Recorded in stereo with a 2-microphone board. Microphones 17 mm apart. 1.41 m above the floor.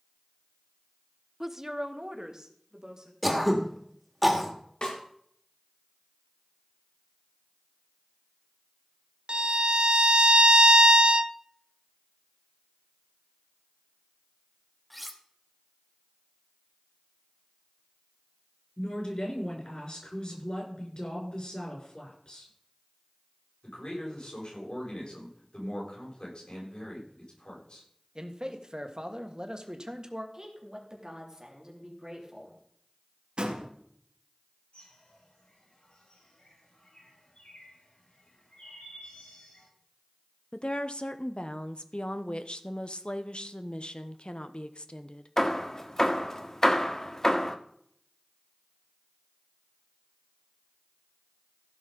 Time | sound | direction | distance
1.4 | a woman speaking | 15° right (ahead or behind) | 0.7 m
3.2 | throat clearing | centre (ahead or behind) | 1.9 m
4.8 | a snare drum | 55° left (ahead or behind) | 3.5 m
9.3 | a violin | 60° right (ahead or behind) | 0.5 m
14.9 | cutlery clinking | centre (ahead or behind) | 1.2 m
18.8 | a woman speaking | 50° left (ahead or behind) | 6 m
23.6 | a man speaking | 60° left (ahead or behind) | 6.5 m
28.1 | a man speaking | 45° right (ahead or behind) | 1.6 m
30.3 | a woman speaking | 30° right (ahead or behind) | 3.5 m
33.4 | a door slam | 70° right (ahead or behind) | 1.9 m
34.7 | a bird | 85° left | 7.5 m
40.5 | a woman speaking | 70° left (ahead or behind) | 0.9 m
45.4 | hammering | 30° left (ahead or behind) | 1.1 m